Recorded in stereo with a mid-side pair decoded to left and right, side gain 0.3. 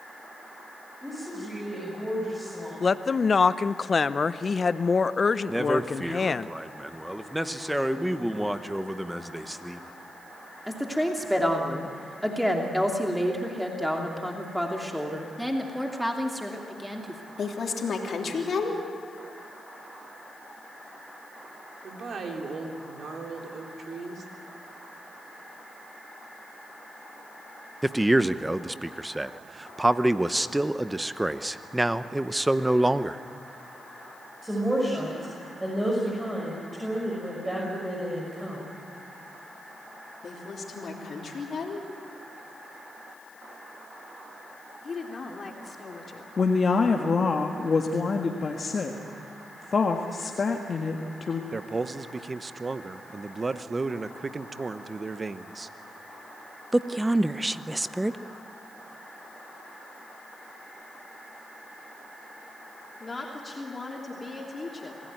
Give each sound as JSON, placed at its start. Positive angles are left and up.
{"t": 1.0, "sound": "a woman speaking", "azimuth_deg": -10, "distance_m": 8.5}
{"t": 2.8, "sound": "a woman speaking", "azimuth_deg": 45, "distance_m": 0.7}
{"t": 5.5, "sound": "a man speaking", "azimuth_deg": -10, "distance_m": 1.6}
{"t": 10.7, "sound": "a woman speaking", "azimuth_deg": 0, "distance_m": 2.5}
{"t": 15.4, "sound": "a woman speaking", "azimuth_deg": -5, "distance_m": 2.5}
{"t": 17.4, "sound": "a woman speaking", "azimuth_deg": 65, "distance_m": 3.0}
{"t": 21.8, "sound": "a woman speaking", "azimuth_deg": -70, "distance_m": 3.5}
{"t": 27.8, "sound": "a man speaking", "azimuth_deg": -15, "distance_m": 0.8}
{"t": 34.4, "sound": "a woman speaking", "azimuth_deg": -15, "distance_m": 6.5}
{"t": 40.2, "sound": "a woman speaking", "azimuth_deg": 60, "distance_m": 3.5}
{"t": 44.8, "sound": "a woman speaking", "azimuth_deg": 50, "distance_m": 3.0}
{"t": 46.4, "sound": "a woman speaking", "azimuth_deg": 50, "distance_m": 1.7}
{"t": 51.5, "sound": "a man speaking", "azimuth_deg": -40, "distance_m": 1.0}
{"t": 56.7, "sound": "a woman speaking", "azimuth_deg": -15, "distance_m": 0.9}
{"t": 63.0, "sound": "a woman speaking", "azimuth_deg": 35, "distance_m": 3.0}